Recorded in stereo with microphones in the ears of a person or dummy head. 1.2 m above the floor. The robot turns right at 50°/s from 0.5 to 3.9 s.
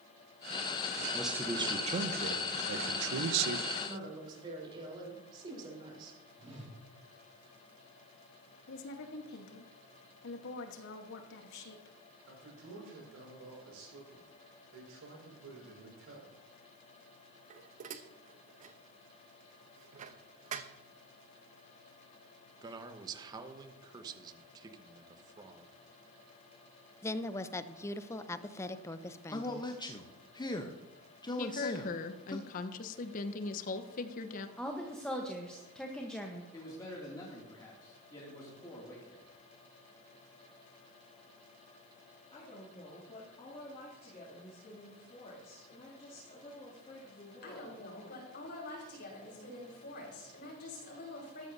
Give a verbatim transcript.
As to this return trip, I can truly see... Mother looks very ill and seems a mess. It has never been painted, and the boards are all warped out of shape. After George had got it off as slipping, they tried to put it in the cup. Gunnar was howling curses and kicking like a frog. Then there was that beautiful, apathetic Dorcas Brandon. I won't let you. Here, Joe and Sam. He heard her, unconsciously bending his whole figure down. All but the soldiers, Turk and German. It was better than nothing, perhaps, yet it was a poor awakening. I don't know, but all our life together has been in the forest, and I'm just a little afraid of the war. I don't know, but all our life together has been in the forest, and I'm just a little afraid.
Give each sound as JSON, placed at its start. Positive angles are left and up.
{"t": 1.1, "sound": "a man speaking", "azimuth_deg": 175, "distance_m": 0.9}
{"t": 3.8, "sound": "a woman speaking", "side_deg": -35, "distance_m": 4.0}
{"t": 6.4, "sound": "a whoosh", "side_deg": -35, "distance_m": 6.0}
{"t": 8.7, "sound": "a woman speaking", "side_deg": 70, "distance_m": 1.3}
{"t": 12.3, "sound": "a man speaking", "side_deg": -80, "distance_m": 5.0}
{"t": 17.5, "sound": "dishes clattering", "side_deg": -40, "distance_m": 0.6}
{"t": 22.6, "sound": "a man speaking", "side_deg": -25, "distance_m": 1.1}
{"t": 27.0, "sound": "a woman speaking", "side_deg": 20, "distance_m": 0.6}
{"t": 29.3, "sound": "a man speaking", "side_deg": 25, "distance_m": 0.8}
{"t": 31.4, "sound": "a woman speaking", "side_deg": 45, "distance_m": 0.9}
{"t": 34.6, "sound": "a woman speaking", "side_deg": 5, "distance_m": 1.0}
{"t": 36.5, "sound": "a man speaking", "side_deg": 20, "distance_m": 2.5}
{"t": 42.3, "sound": "a woman speaking", "side_deg": 30, "distance_m": 2.5}
{"t": 47.4, "sound": "a woman speaking", "side_deg": 55, "distance_m": 4.5}